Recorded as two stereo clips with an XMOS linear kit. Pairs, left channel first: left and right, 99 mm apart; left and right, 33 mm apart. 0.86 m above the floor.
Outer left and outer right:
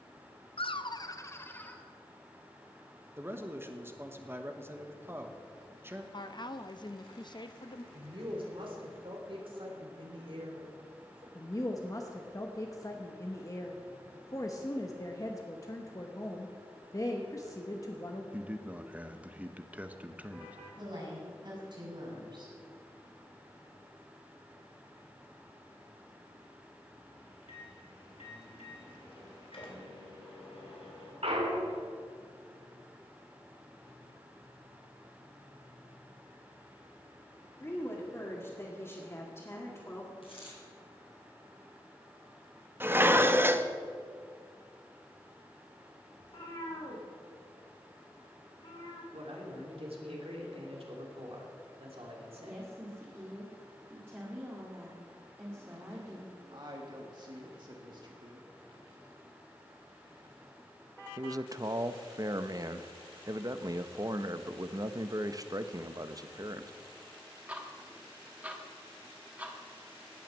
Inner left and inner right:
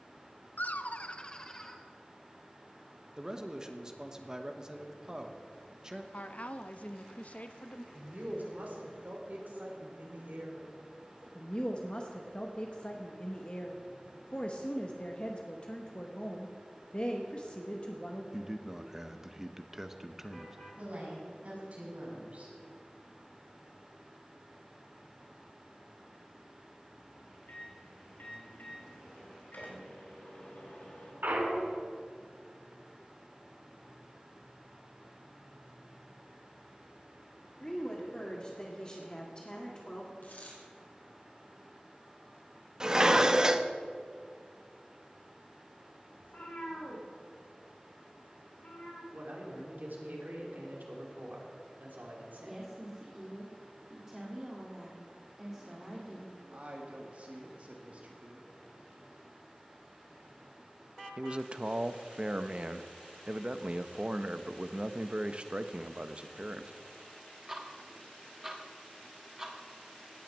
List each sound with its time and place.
0.6 s laughter: 65° left (ahead or behind), 0.6 m; by 1.8 s 15° left (ahead or behind), 1.4 m
3.2 s a man speaking: 20° right (ahead or behind), 1.0 m
6.1 s a woman speaking: 50° left (ahead or behind), 0.7 m
7.9 s a woman speaking: 60° right (ahead or behind), 3 m
11.3 s a woman speaking: 35° left (ahead or behind), 1.0 m
18.3 s a man speaking: 15° right (ahead or behind), 0.7 m
20.8 s a woman speaking: 50° right (ahead or behind), 6.5 m
27.5 s a microwave: 70° left (ahead or behind), 3.5 m
31.2 s a clunk: 75° right (ahead or behind), 1.7 m
37.6 s a woman speaking: 30° left (ahead or behind), 1.8 m
40.2 s a dropped coin: 65° left (ahead or behind), 5 m
42.8 s dishes clattering: 25° right (ahead or behind), 0.6 m
46.2 s a cat meowing: 55° left (ahead or behind), 4.5 m
49.1 s a man speaking: 75° right (ahead or behind), 3 m
52.4 s a woman speaking: 20° right (ahead or behind), 1.8 m
56.5 s a woman speaking: 50° right (ahead or behind), 1.7 m
61.2 s a man speaking: 35° right (ahead or behind), 0.6 m
67.5 s ticking: 15° right (ahead or behind), 1.3 m